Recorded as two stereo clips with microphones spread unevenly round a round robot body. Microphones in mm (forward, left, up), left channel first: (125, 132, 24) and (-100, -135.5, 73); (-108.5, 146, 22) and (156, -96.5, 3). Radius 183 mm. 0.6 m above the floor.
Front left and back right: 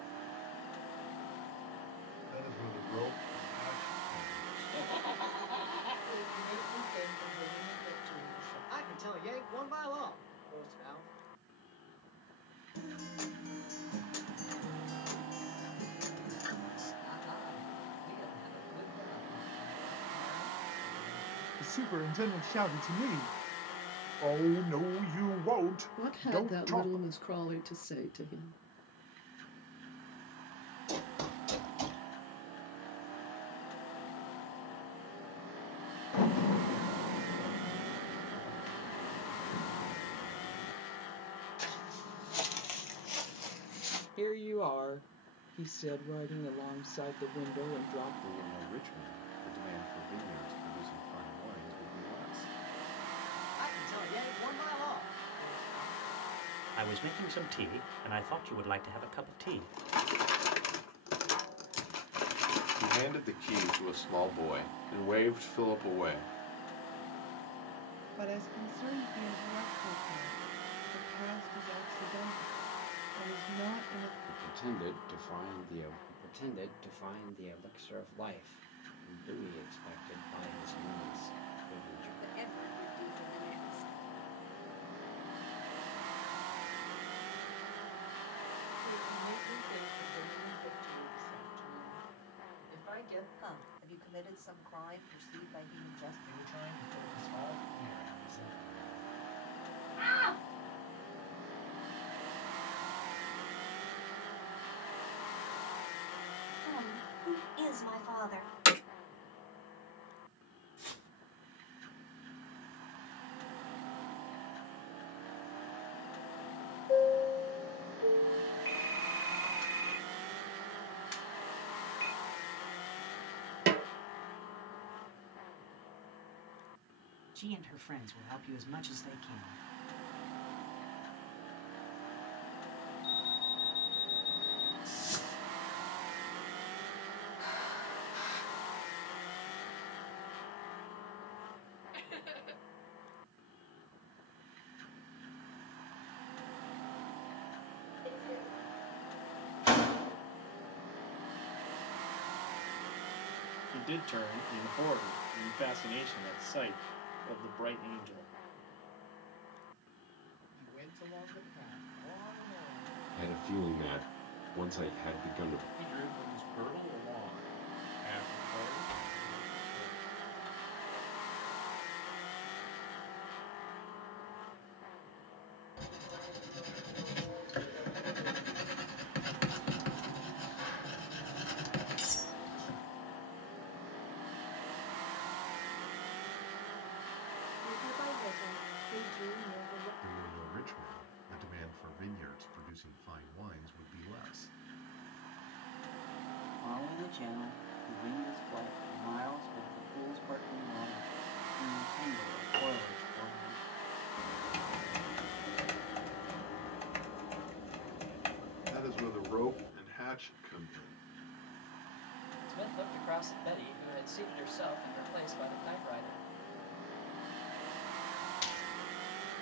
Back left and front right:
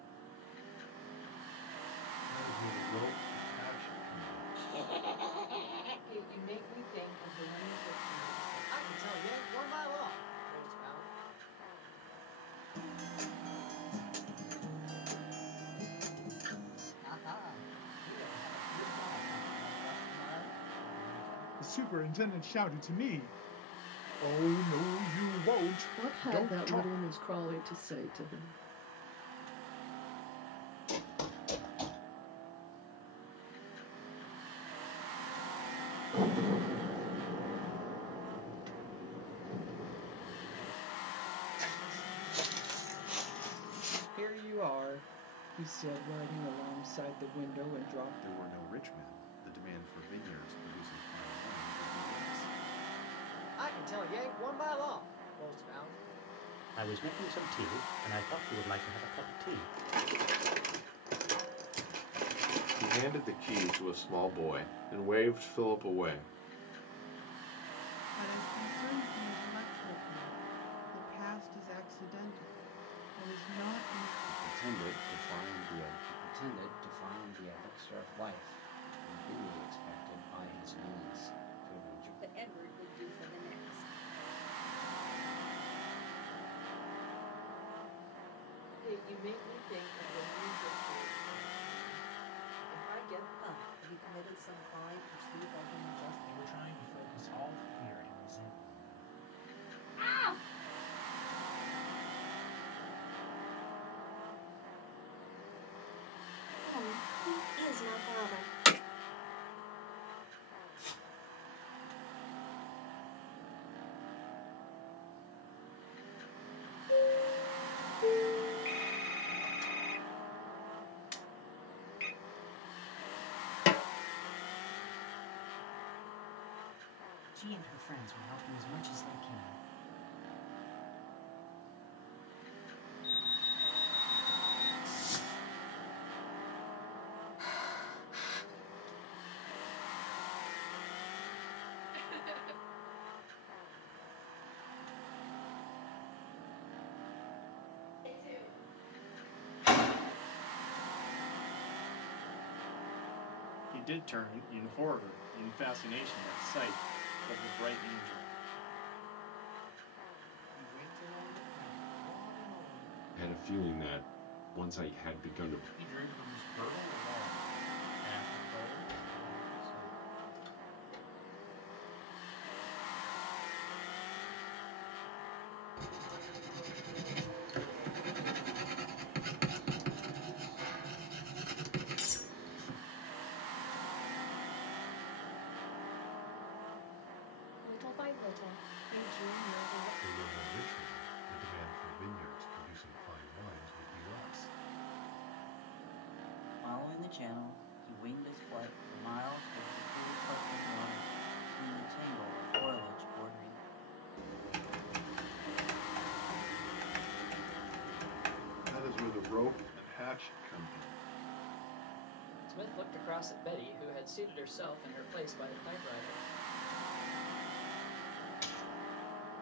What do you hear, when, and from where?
2.3 s a man speaking: 65° left, 3 m
4.5 s laughter: 70° left, 2.0 m
6.1 s a woman speaking: 65° left, 3 m
8.7 s a man speaking: 135° left, 1.3 m
12.7 s a guitar: 25° left, 1.5 m
17.0 s a man speaking: 60° left, 3 m
21.6 s a woman speaking: 140° left, 0.6 m
26.0 s a woman speaking: 35° left, 0.7 m
30.9 s running footsteps: 155° left, 0.9 m; by 32.0 s 130° right, 1.1 m
36.1 s a door slam: 35° left, 0.8 m
41.6 s footsteps: 25° left, 1.8 m; by 44.1 s 90° left, 0.8 m
44.2 s a woman speaking: 5° left, 0.7 m
48.2 s a man speaking: 150° left, 0.6 m
53.6 s a man speaking: 45° left, 1.8 m
56.8 s a man speaking: 140° right, 0.8 m
59.5 s a drawer: 20° left, 0.6 m
62.8 s a man speaking: 50° left, 1.4 m
68.2 s a woman speaking: 160° left, 0.6 m
74.3 s a man speaking: 20° left, 0.6 m
76.1 s a man speaking: 20° left, 1.1 m
82.2 s a woman speaking: 25° left, 1.1 m
88.8 s a woman speaking: 70° left, 2.5 m
93.4 s a woman speaking: 65° left, 2.5 m
96.3 s a man speaking: 65° left, 3 m
100.0 s a shout: 70° left, 1.6 m
106.7 s a woman speaking: 60° left, 2.5 m
108.7 s hammering: 45° left, 1.3 m
110.8 s a whoosh: 100° left, 2 m
116.9 s a chime: 80° left, 2.5 m
118.7 s a phone ringing: 100° left, 2 m
121.1 s a pop: 70° left, 2.5 m
123.7 s a snare drum: 165° left, 0.5 m
127.3 s a man speaking: 140° right, 1.2 m
133.0 s an alarm: 60° left, 1.9 m
134.8 s a whoosh: 85° left, 1.6 m
137.4 s breathing: 95° left, 2 m
141.9 s laughter: 20° left, 2.0 m
148.1 s a door slam: 130° left, 2.0 m
153.7 s a man speaking: 100° left, 1.3 m
160.6 s a man speaking: 30° left, 1.8 m
163.2 s a man speaking: 150° left, 1.0 m
165.8 s a man speaking: 130° left, 1.7 m
168.9 s a sliding door: 60° left, 2.5 m
175.8 s writing: 15° left, 1.2 m
182.0 s cutlery clinking: 85° left, 1.4 m
187.6 s a woman speaking: 110° left, 1.6 m
190.0 s a man speaking: 130° right, 1.3 m
196.6 s a man speaking: 145° left, 1.3 m
202.5 s a piano: 160° right, 0.6 m
204.2 s typing on a keyboard: 15° right, 0.8 m
208.7 s a man speaking: 40° left, 1.7 m
212.5 s a man speaking: 60° left, 2.5 m
218.4 s a splash: 55° left, 0.6 m